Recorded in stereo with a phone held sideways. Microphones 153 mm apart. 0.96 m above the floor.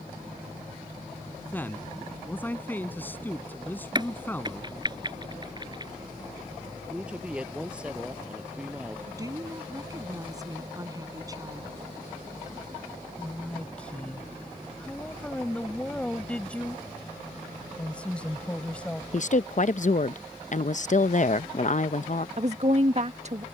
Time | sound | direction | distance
1.5 | a man speaking | 10° left (ahead or behind) | ?
4.0 | a crack | 30° right (ahead or behind) | ?
6.9 | a woman speaking | 5° right (ahead or behind) | ?
9.1 | a woman speaking | 25° right (ahead or behind) | ?
13.2 | a woman speaking | 10° left (ahead or behind) | ?
19.1 | a woman speaking | 55° left (ahead or behind) | ?
22.4 | a woman speaking | 45° right (ahead or behind) | ?